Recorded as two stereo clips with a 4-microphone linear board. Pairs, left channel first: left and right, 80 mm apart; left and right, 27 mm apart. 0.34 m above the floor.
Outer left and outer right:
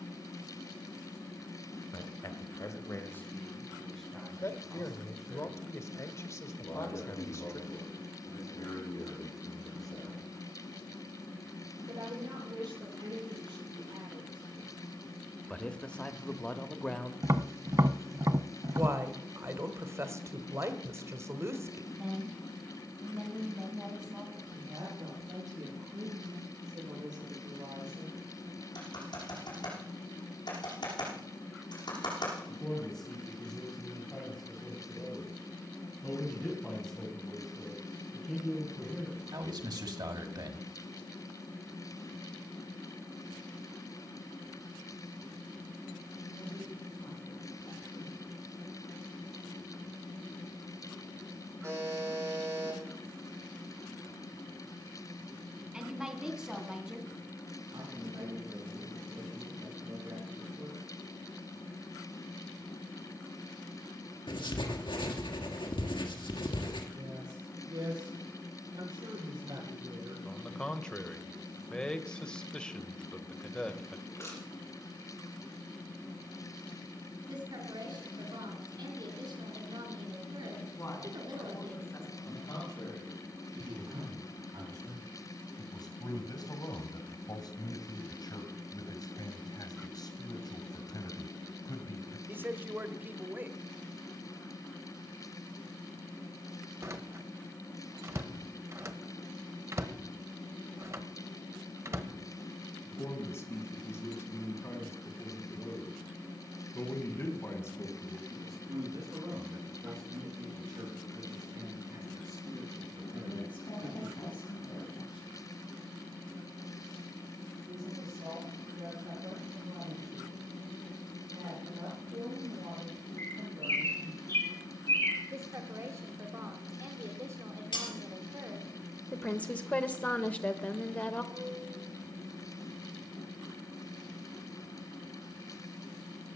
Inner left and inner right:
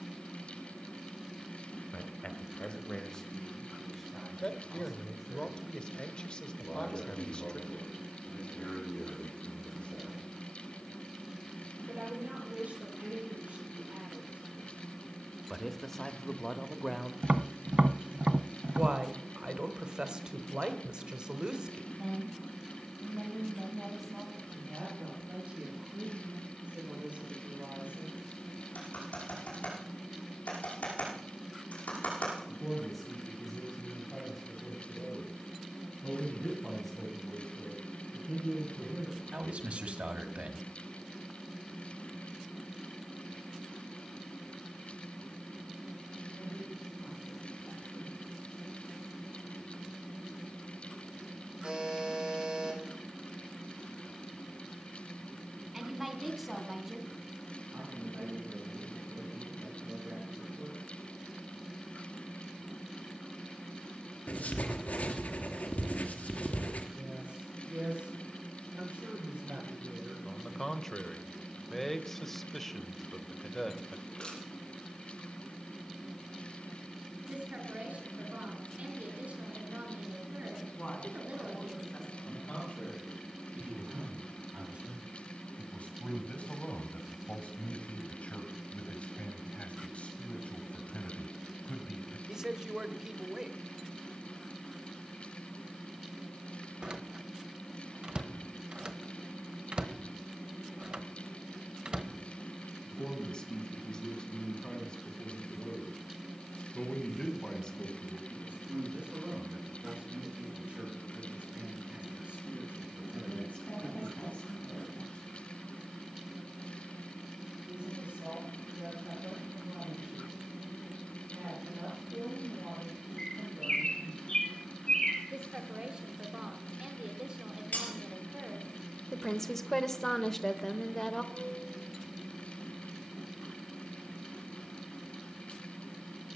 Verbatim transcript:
But at the present rate of speed, cruise time is That period grew up to be as anxious as the Well, I fox guess in I'm history. bubblegum. I carry uh, things inside. But I would not wish that anything should be added. But if the sight of the blood on the ground Why, I don't profess to like Mister Zaluski. Many, many men never saw it. We have not plenty of cream, said Elizabeth rising. Before this, we could resort to many tyrants before fidelity. But when you did find spoken words for it, it came to incoherent. How is Mister Stoddard then? Everything is fine, actually. And you might think so, might you? I am inviting her to the facility like never ever before. Yes, yes. I'm sure he's happy here. On the contrary, vague suspicions that the cadet had. This preparation for Bond and the additional innominated third Why, took a little I of don't the... profess to On the contrary, If you will kindly, I will tell you. It was through this alone that the false unity of the church, with its fantastic spiritual proclivity, could be kept. He said she wanted to keep awake. Before this, we could resort to many tyrants before fidelity. But when you did find spoken words, It was through this alone that the false unity of the church, with its fantastic spiritual proclivity, Spell could be S kept. S before H. Season with salt, red pepper, and lemon juice. Add enough boiling water to keep from burning heat. This preparation for Bond and the additional innominated third... The prince was quite astonished at them and at all...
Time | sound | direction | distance
1.9 | a man speaking | 45° left (ahead or behind) | 2.0 m
4.4 | a man speaking | 40° left (ahead or behind) | 1.4 m
6.6 | a man speaking | 50° left (ahead or behind) | 9 m
11.9 | a woman speaking | 75° right (ahead or behind) | 9 m
15.5 | a man speaking | 15° left (ahead or behind) | 0.9 m
17.2 | tapping | 45° right (ahead or behind) | 0.5 m
18.8 | a woman speaking | 35° right (ahead or behind) | 1.3 m
21.9 | a woman speaking | 15° right (ahead or behind) | 2.5 m
24.5 | a woman speaking | 60° right (ahead or behind) | 9 m
28.8 | typing on a keyboard | 70° left (ahead or behind) | 6 m
32.5 | a man speaking | 10° left (ahead or behind) | 3 m
39.3 | a man speaking | 60° right (ahead or behind) | 2.0 m
46.2 | a woman speaking | 55° left (ahead or behind) | 6 m
51.6 | a buzzer | 45° right (ahead or behind) | 6 m
55.7 | a woman speaking | 10° right (ahead or behind) | 2.5 m
57.7 | a man speaking | 50° right (ahead or behind) | 4 m
64.3 | writing | 85° left | 1.6 m
67.0 | a man speaking | 75° right (ahead or behind) | 9 m
70.2 | a man speaking | 10° left (ahead or behind) | 1.1 m
74.1 | crushing | 35° left (ahead or behind) | 7 m
77.3 | a woman speaking | 70° right (ahead or behind) | 5 m
80.8 | a woman speaking | 35° left (ahead or behind) | 4 m
82.2 | a man speaking | 55° left (ahead or behind) | 8.5 m
83.5 | a man speaking | 55° right (ahead or behind) | 9.5 m
85.6 | a man speaking | 55° left (ahead or behind) | 2 m
92.3 | a man speaking | 25° right (ahead or behind) | 0.9 m
96.8 | a door slam | 35° right (ahead or behind) | 1.0 m
102.9 | a man speaking | 35° left (ahead or behind) | 3 m
108.3 | a man speaking | 60° right (ahead or behind) | 4 m
113.1 | a woman speaking | 80° left | 5.5 m
117.7 | a woman speaking | 65° right (ahead or behind) | 8.5 m
123.2 | a bird | 35° left (ahead or behind) | 3 m
125.3 | a woman speaking | 35° right (ahead or behind) | 1.7 m
127.7 | breaking glass | 80° left | 5 m
129.1 | a woman speaking | 20° left (ahead or behind) | 0.8 m
131.3 | a piano | 70° right (ahead or behind) | 3 m